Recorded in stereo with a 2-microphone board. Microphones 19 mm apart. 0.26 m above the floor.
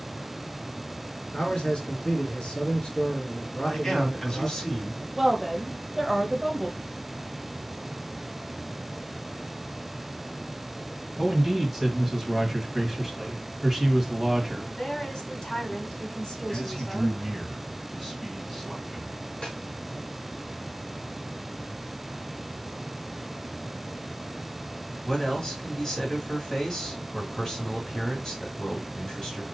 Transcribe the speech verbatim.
Ours has completed his southern story and brought it again, as you see. Well then, there are the bumblebees. Oh, indeed, said Missus Rogers graciously, for she was the lodger. There is the tyrant who conceals himself. As he drew near, his speed slackened. What else can be said of her face or personal appearance that will interest your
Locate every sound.
1.3 s a man speaking: 50° left (ahead or behind), 2.5 m
3.7 s a man speaking: 35° left (ahead or behind), 2 m
5.2 s a woman speaking: 10° right (ahead or behind), 1.2 m
11.2 s a man speaking: 5° right (ahead or behind), 1.8 m
14.8 s a woman speaking: 45° left (ahead or behind), 2 m
16.5 s a man speaking: 15° left (ahead or behind), 2 m
19.4 s a snare drum: 50° left (ahead or behind), 2.5 m
25.1 s a man speaking: 35° left (ahead or behind), 2.0 m